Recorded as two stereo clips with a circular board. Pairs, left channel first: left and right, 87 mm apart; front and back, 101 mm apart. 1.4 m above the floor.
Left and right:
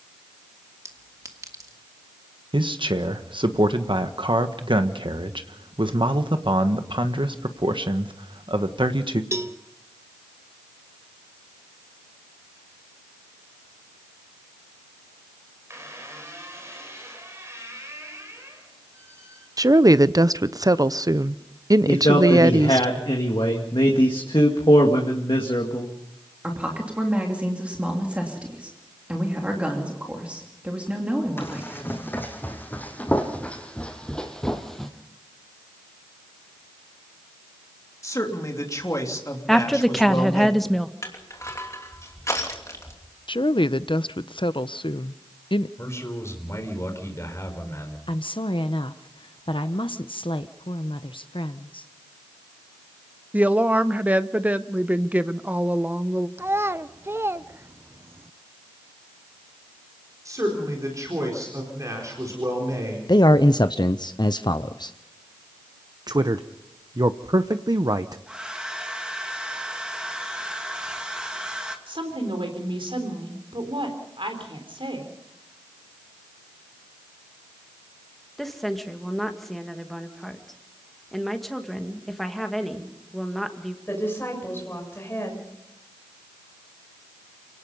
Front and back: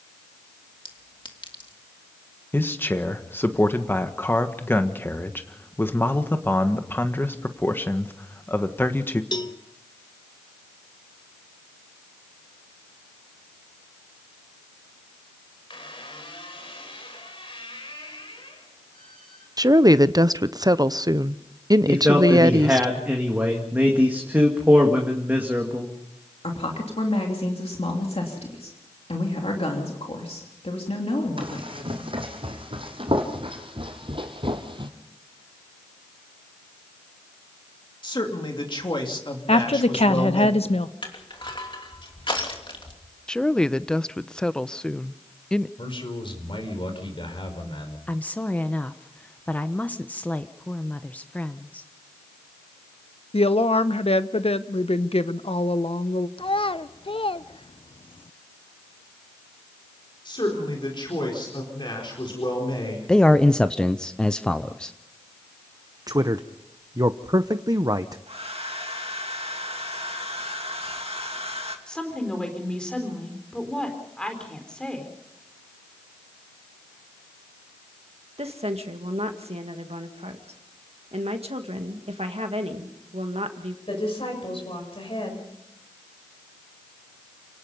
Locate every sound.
0.8 s a clink: 40° right, 1.7 m
2.5 s a man speaking: 70° right, 1.4 m
9.3 s a cowbell: 35° right, 0.8 m
15.7 s a squeak: 30° right, 4.5 m
19.6 s a woman speaking: 130° right, 0.6 m
21.9 s a man speaking: 105° left, 2 m
26.4 s a woman speaking: 15° right, 3 m
31.4 s running footsteps: 150° left, 4 m; by 34.9 s straight behind, 2 m
38.0 s a man speaking: 40° left, 3 m
39.5 s a woman speaking: straight ahead, 1.1 m
41.0 s crushing: 35° left, 3 m
43.3 s a woman speaking: 80° left, 0.6 m
45.8 s a man speaking: 35° left, 4.5 m
48.1 s a woman speaking: 75° left, 0.7 m
53.3 s a woman speaking: 15° right, 0.8 m
56.4 s a child speaking: 30° right, 0.5 m
60.2 s a man speaking: 40° right, 4 m
63.1 s a man speaking: 80° left, 0.6 m
66.1 s a man speaking: 130° right, 0.7 m
68.3 s a hair dryer: 170° right, 2.5 m
71.9 s a woman speaking: 80° right, 4 m
78.4 s a woman speaking: 175° left, 1.9 m
83.9 s a woman speaking: 25° left, 6.5 m